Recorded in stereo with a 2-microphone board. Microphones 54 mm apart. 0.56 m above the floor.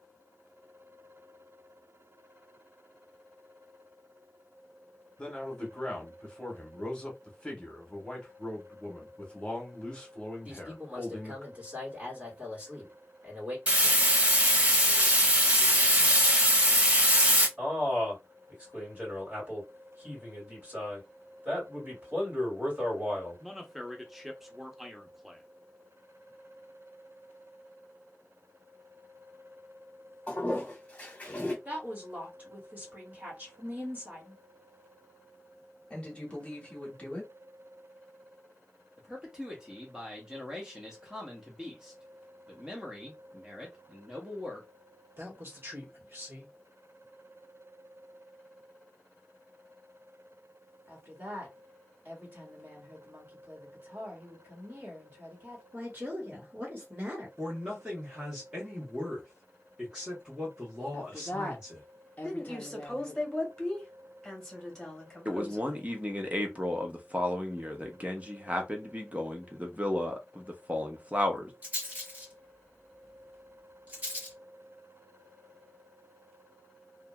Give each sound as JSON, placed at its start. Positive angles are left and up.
{"t": 5.2, "sound": "a man speaking", "side_deg": 15, "distance_m": 1.1}
{"t": 10.4, "sound": "a man speaking", "side_deg": -30, "distance_m": 1.8}
{"t": 13.7, "sound": "frying", "side_deg": -25, "distance_m": 0.8}
{"t": 17.6, "sound": "a man speaking", "side_deg": -30, "distance_m": 2.0}
{"t": 23.4, "sound": "a man speaking", "side_deg": -5, "distance_m": 0.7}
{"t": 30.3, "sound": "a toilet flushing", "side_deg": 25, "distance_m": 1.1}
{"t": 31.6, "sound": "a woman speaking", "side_deg": -35, "distance_m": 1.5}
{"t": 35.9, "sound": "a woman speaking", "side_deg": 20, "distance_m": 1.3}
{"t": 39.0, "sound": "a man speaking", "side_deg": -15, "distance_m": 0.9}
{"t": 45.2, "sound": "a man speaking", "side_deg": -45, "distance_m": 1.3}
{"t": 50.9, "sound": "a woman speaking", "side_deg": -40, "distance_m": 1.4}
{"t": 55.7, "sound": "a woman speaking", "side_deg": -45, "distance_m": 1.4}
{"t": 57.4, "sound": "a man speaking", "side_deg": -15, "distance_m": 1.2}
{"t": 60.9, "sound": "a woman speaking", "side_deg": 25, "distance_m": 0.6}
{"t": 62.2, "sound": "a woman speaking", "side_deg": 10, "distance_m": 1.5}
{"t": 65.2, "sound": "a man speaking", "side_deg": -30, "distance_m": 0.6}
{"t": 71.6, "sound": "a rattle", "side_deg": -30, "distance_m": 1.7}